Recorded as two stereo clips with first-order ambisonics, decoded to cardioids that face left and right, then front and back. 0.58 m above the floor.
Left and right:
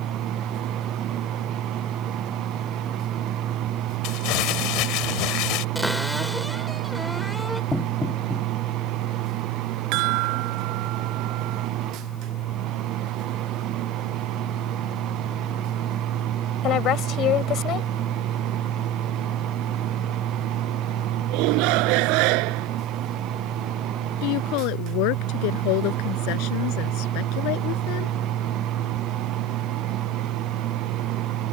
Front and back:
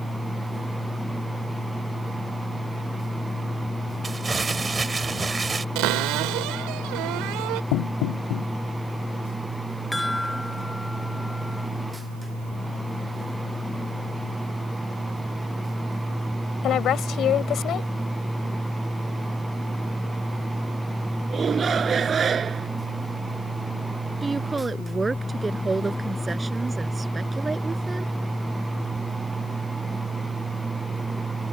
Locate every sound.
4.0 s crumpling: 100° left
5.8 s a cupboard door: 175° left
7.7 s knocking: 10° left
9.9 s a chime: 85° right
16.6 s a woman speaking: 50° left
21.3 s a shout: 110° right
24.2 s a woman speaking: 100° left